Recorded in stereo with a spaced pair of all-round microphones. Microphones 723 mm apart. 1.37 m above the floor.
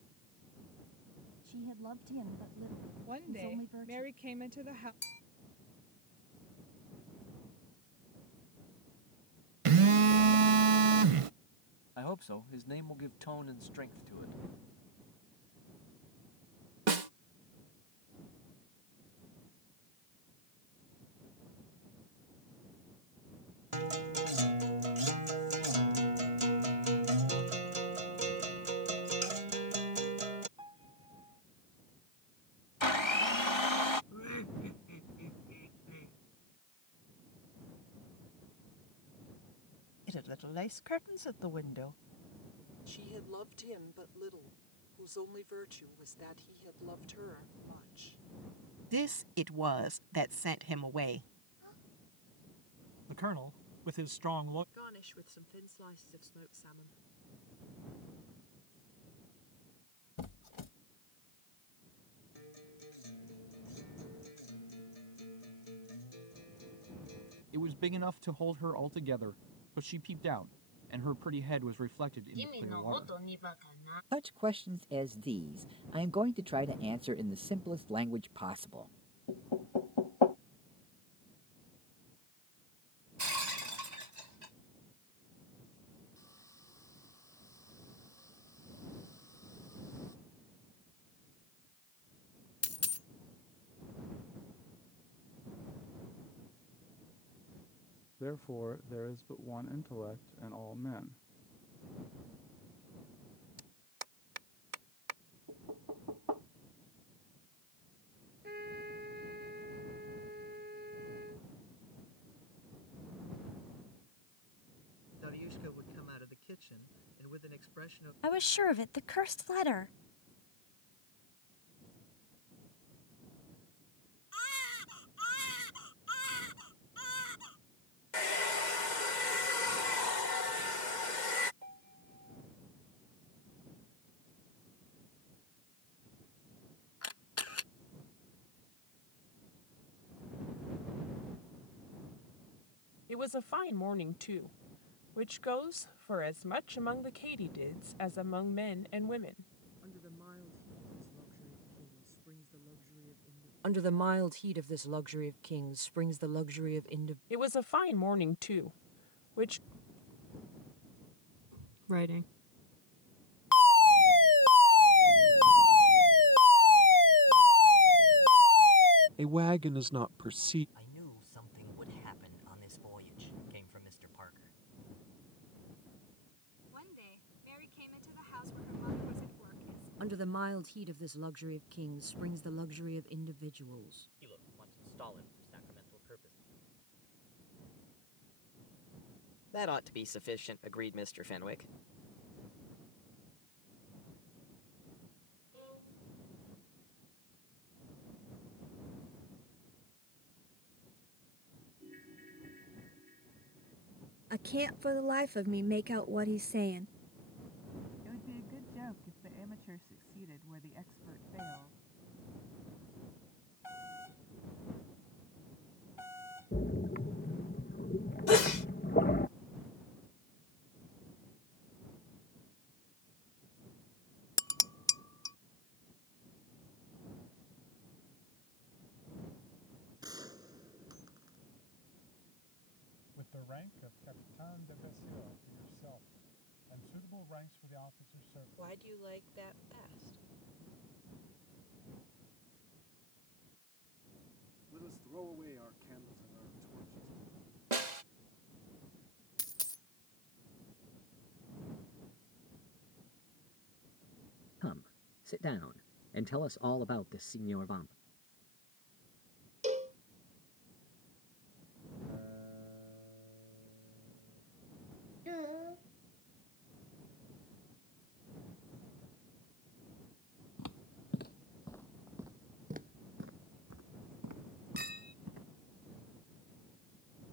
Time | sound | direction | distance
1.4 | a woman speaking | 35° right (ahead or behind) | ?
3.1 | a woman speaking | 10° right (ahead or behind) | ?
5.0 | a bell | 60° left (ahead or behind) | ?
9.7 | a phone buzzing | 50° right (ahead or behind) | ?
12.0 | a man speaking | 40° left (ahead or behind) | ?
16.9 | a snare drum | 75° right (ahead or behind) | ?
23.7 | a guitar | 60° right (ahead or behind) | ?
30.6 | a piano | 5° right (ahead or behind) | ?
32.8 | a blender | 40° left (ahead or behind) | ?
34.1 | laughter | 25° left (ahead or behind) | ?
40.1 | a woman speaking | 40° left (ahead or behind) | ?
42.9 | a woman speaking | 80° left | ?
48.9 | a woman speaking | 30° right (ahead or behind) | ?
51.6 | a gasp | 45° right (ahead or behind) | ?
53.1 | a man speaking | 30° right (ahead or behind) | ?
54.7 | a woman speaking | 90° left | ?
60.2 | a squeak | 40° left (ahead or behind) | ?
62.4 | a guitar | 55° left (ahead or behind) | ?
67.5 | a man speaking | 35° right (ahead or behind) | ?
72.3 | a woman speaking | 45° left (ahead or behind) | ?
74.1 | a man speaking | 10° right (ahead or behind) | ?
79.3 | knocking | 40° left (ahead or behind) | ?
83.2 | breaking glass | 75° right (ahead or behind) | ?
86.2 | sawing | 5° left (ahead or behind) | ?
92.6 | a dropped coin | 20° left (ahead or behind) | ?
98.2 | a man speaking | 5° left (ahead or behind) | ?
103.6 | a clap | 55° right (ahead or behind) | ?
105.5 | knocking | 30° right (ahead or behind) | ?
108.4 | a trumpet | 15° right (ahead or behind) | ?
115.2 | a man speaking | 60° left (ahead or behind) | ?
118.2 | a woman speaking | 40° left (ahead or behind) | ?
124.3 | a baby crying | 25° left (ahead or behind) | ?
128.1 | a hair dryer | 80° left | ?
131.6 | a piano | 85° right | ?
137.0 | a camera shutter | 20° left (ahead or behind) | ?
143.1 | a woman speaking | 50° left (ahead or behind) | ?
149.8 | a woman speaking | 5° right (ahead or behind) | ?
153.6 | a woman speaking | 75° right (ahead or behind) | ?
157.3 | a woman speaking | 50° left (ahead or behind) | ?
159.7 | writing | 65° right (ahead or behind) | ?
163.5 | a fire alarm | 30° left (ahead or behind) | ?
169.2 | a man speaking | 10° right (ahead or behind) | ?
170.8 | a man speaking | 40° left (ahead or behind) | ?
176.7 | a woman speaking | 70° left (ahead or behind) | ?
180.0 | a woman speaking | 20° right (ahead or behind) | ?
184.2 | a man speaking | 75° right (ahead or behind) | ?
189.5 | a man speaking | 85° left | ?
195.5 | a violin | 60° right (ahead or behind) | ?
201.8 | a ringtone | 10° right (ahead or behind) | ?
204.3 | a woman speaking | 15° right (ahead or behind) | ?
208.1 | a woman speaking | 5° right (ahead or behind) | ?
211.4 | a doorbell | 35° left (ahead or behind) | ?
216.5 | a splash | 15° left (ahead or behind) | ?
218.3 | a sneeze | 75° left (ahead or behind) | ?
224.4 | dishes clattering | 5° left (ahead or behind) | ?
230.0 | a gunshot | 5° right (ahead or behind) | ?
233.2 | a man speaking | 55° left (ahead or behind) | ?
238.6 | a woman speaking | 60° right (ahead or behind) | ?
244.7 | a man speaking | 5° right (ahead or behind) | ?
247.7 | a snare drum | 70° right (ahead or behind) | ?
249.4 | a dropped coin | 5° left (ahead or behind) | ?
254.6 | a man speaking | 15° left (ahead or behind) | ?
259.6 | a cowbell | 10° right (ahead or behind) | ?
262.1 | a guitar | 50° right (ahead or behind) | ?
265.2 | a child speaking | 10° right (ahead or behind) | ?
270.6 | footsteps | 25° left (ahead or behind) | ?
274.8 | a clink | 15° right (ahead or behind) | ?